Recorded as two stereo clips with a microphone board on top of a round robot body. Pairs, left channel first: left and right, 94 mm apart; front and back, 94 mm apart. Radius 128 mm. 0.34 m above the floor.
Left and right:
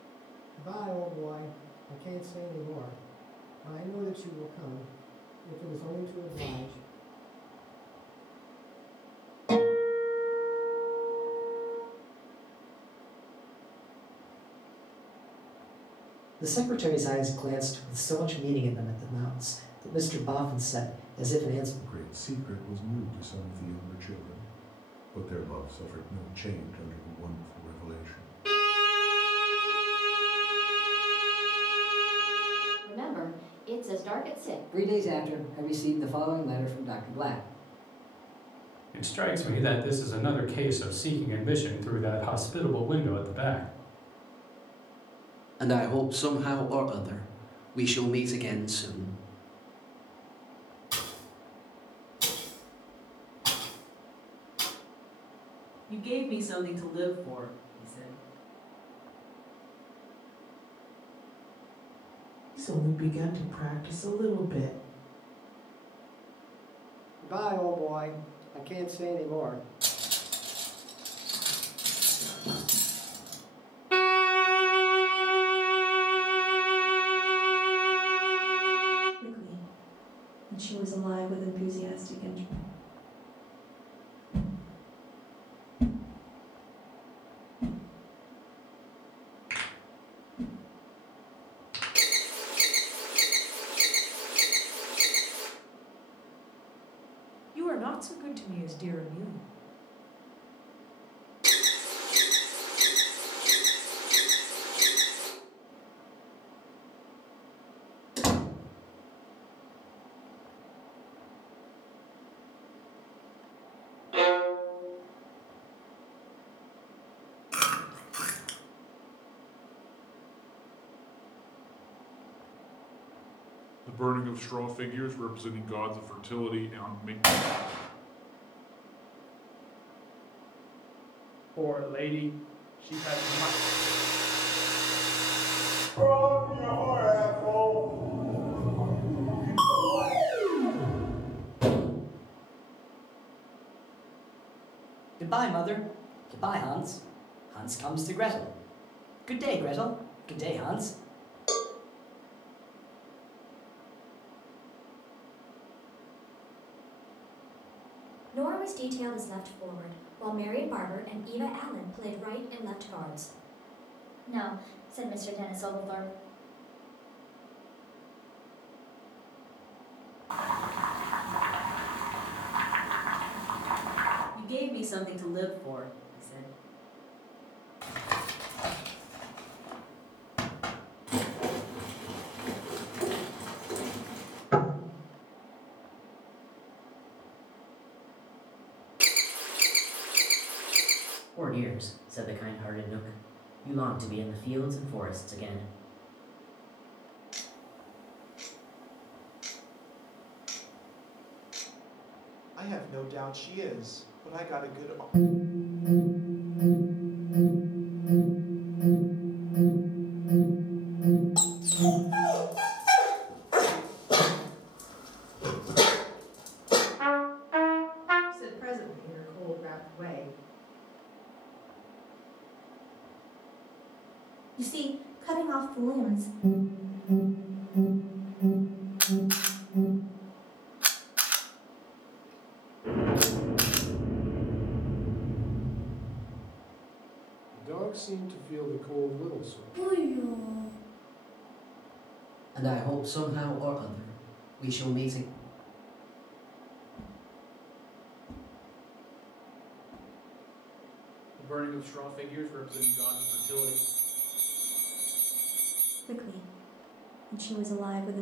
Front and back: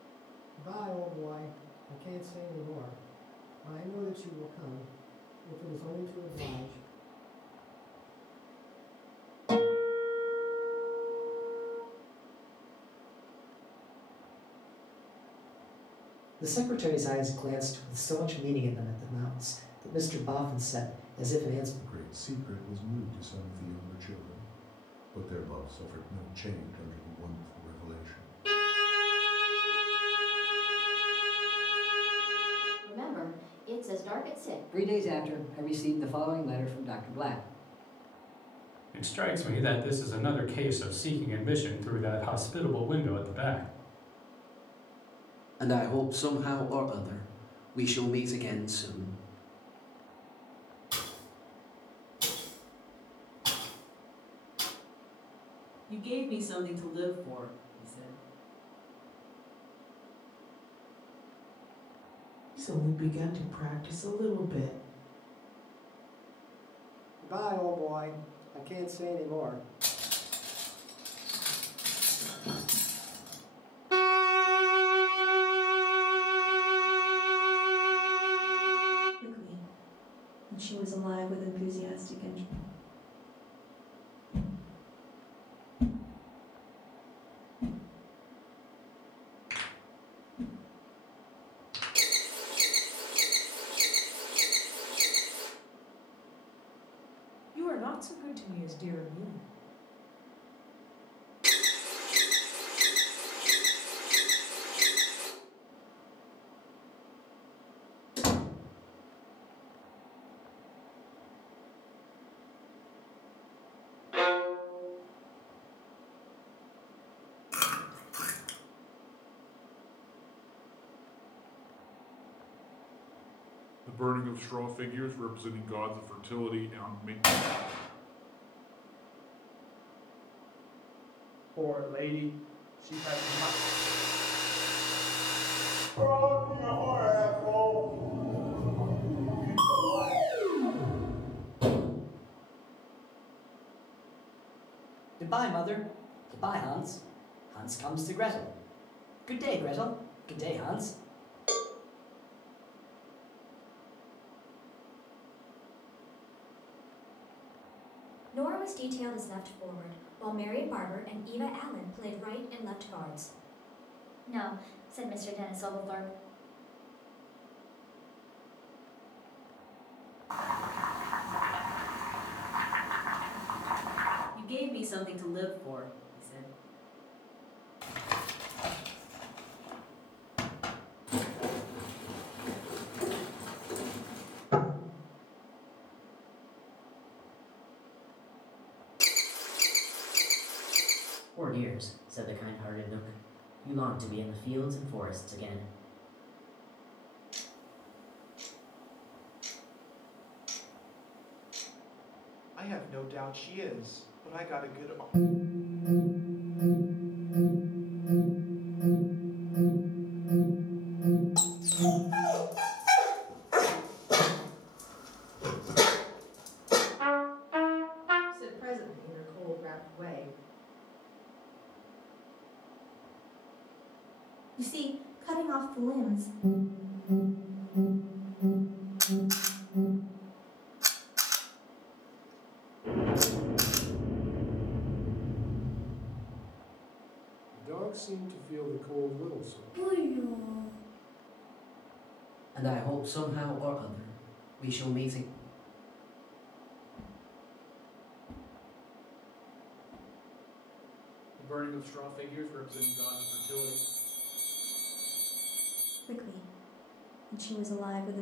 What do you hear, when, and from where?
0.6 s a man speaking: 135° right, 3 m
6.3 s whispering: 170° right, 2.5 m
9.5 s a guitar: 145° right, 2.5 m
16.4 s a man speaking: 140° right, 2 m
21.8 s a man speaking: 155° right, 1.7 m
28.4 s a violin: 5° left, 1.5 m
32.9 s a woman speaking: 155° right, 1.5 m
34.7 s a man speaking: 80° right, 1.3 m
38.9 s a man speaking: 50° left, 1.2 m
45.6 s a man speaking: 5° right, 1.0 m
50.9 s a pop: 140° right, 3 m
55.9 s a woman speaking: 165° right, 2.5 m
62.5 s a woman speaking: 145° right, 2.5 m
67.2 s a man speaking: 155° right, 0.9 m
69.8 s cutlery clinking: 75° right, 1.0 m
73.9 s a violin: 155° left, 0.6 m
79.2 s a woman speaking: 120° right, 1.4 m
82.5 s a whoosh: 5° right, 1.4 m
89.5 s a pop: 150° right, 2 m
92.0 s an alarm: 165° right, 1.2 m
97.5 s a woman speaking: straight ahead, 1.2 m
101.4 s an alarm: 105° right, 1.9 m
108.2 s a door slam: 5° right, 1.8 m
114.1 s a violin: 100° right, 0.9 m
117.5 s chewing: 15° left, 1.0 m
123.9 s a man speaking: 155° left, 0.8 m
127.2 s a gunshot: 20° right, 1.8 m
131.6 s a woman speaking: 155° left, 1.0 m
132.9 s a hair dryer: 40° right, 1.4 m
136.0 s a shout: straight behind, 1.5 m
139.6 s crushing: 175° right, 1.1 m
145.2 s a man speaking: 5° right, 1.5 m
151.5 s a cowbell: 115° left, 0.8 m
158.3 s a woman speaking: 45° right, 1.5 m
164.3 s a woman speaking: 100° right, 1.7 m
170.3 s boiling: 125° right, 0.7 m
174.3 s a woman speaking: 125° right, 1.5 m
177.8 s tapping: 25° left, 1.5 m
181.1 s a rattle: 10° right, 2.0 m
184.5 s knocking: 175° right, 2.5 m
189.0 s an alarm: 25° right, 0.8 m
191.4 s a man speaking: 165° right, 1.8 m
197.3 s ticking: 175° right, 0.9 m
202.6 s a man speaking: 70° right, 1.0 m
205.1 s an alarm: 130° right, 2 m
211.4 s a dog barking: 50° left, 0.6 m
217.0 s a trumpet: 145° right, 1.4 m
218.3 s a woman speaking: 145° right, 2.0 m
224.6 s a woman speaking: 135° right, 2 m
226.4 s an alarm: straight behind, 2.5 m
229.0 s a camera shutter: 155° right, 0.6 m
232.8 s an explosion: 155° right, 1.6 m
237.5 s a man speaking: 145° right, 1.2 m
239.7 s a child speaking: 145° right, 2.0 m
242.6 s a man speaking: 60° right, 1.7 m
245.3 s a whoosh: 110° left, 0.8 m
251.4 s a man speaking: 10° right, 1.7 m
252.7 s a bell: 160° right, 2.5 m
256.1 s a woman speaking: 40° right, 0.9 m